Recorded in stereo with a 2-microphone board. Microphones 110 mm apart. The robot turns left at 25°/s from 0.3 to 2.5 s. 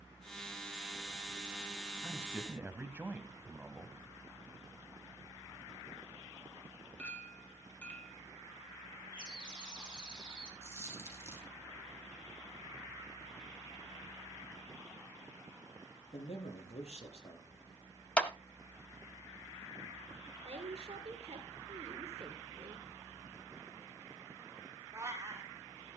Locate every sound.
2.0 s a man speaking: 20° right (ahead or behind), 1.7 m; by 4.0 s 15° right (ahead or behind), 1.7 m
7.0 s a clink: 10° left (ahead or behind), 2.5 m
9.1 s a bird: 45° left (ahead or behind), 8.5 m
10.6 s a dropped coin: 25° right (ahead or behind), 5.5 m
16.1 s a man speaking: 65° left (ahead or behind), 6.5 m
18.2 s a clap: 10° left (ahead or behind), 1.2 m
20.4 s a woman speaking: 70° right (ahead or behind), 4.5 m
24.9 s a cat meowing: 25° right (ahead or behind), 2.5 m